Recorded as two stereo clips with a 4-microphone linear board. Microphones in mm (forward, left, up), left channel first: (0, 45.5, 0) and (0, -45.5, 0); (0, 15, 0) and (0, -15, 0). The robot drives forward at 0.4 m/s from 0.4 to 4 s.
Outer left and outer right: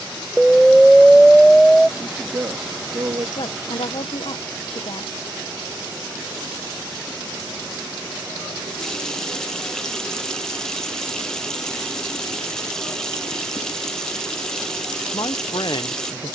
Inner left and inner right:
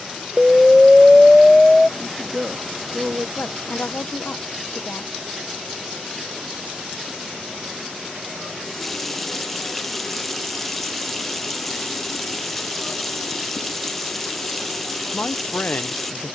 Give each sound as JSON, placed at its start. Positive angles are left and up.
{"t": 0.4, "sound": "an explosion", "side_deg": 5}
{"t": 2.0, "sound": "a man speaking", "side_deg": -35}
{"t": 3.4, "sound": "a woman speaking", "side_deg": 65}
{"t": 8.7, "sound": "a running tap", "side_deg": 5}
{"t": 15.1, "sound": "a man speaking", "side_deg": 55}